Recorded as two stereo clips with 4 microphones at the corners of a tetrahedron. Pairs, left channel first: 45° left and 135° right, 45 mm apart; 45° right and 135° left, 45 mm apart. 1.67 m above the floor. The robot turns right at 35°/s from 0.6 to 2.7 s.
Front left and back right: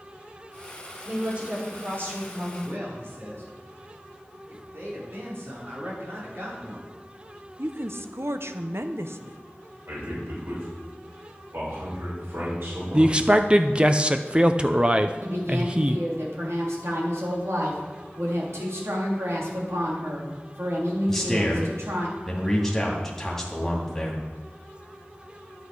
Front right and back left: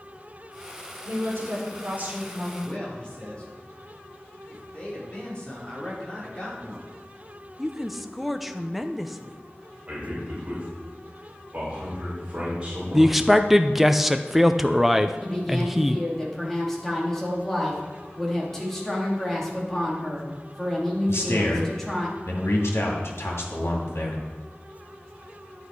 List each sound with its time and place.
1.1 s a woman speaking: 150° left, 4.5 m; by 2.5 s 155° right, 4.5 m
2.6 s a man speaking: 110° right, 4 m
7.6 s a woman speaking: 135° right, 0.8 m
9.9 s a man speaking: 160° right, 5.5 m
12.9 s a man speaking: 140° right, 0.5 m
15.2 s a woman speaking: 125° right, 3 m
21.1 s a man speaking: 35° right, 2.5 m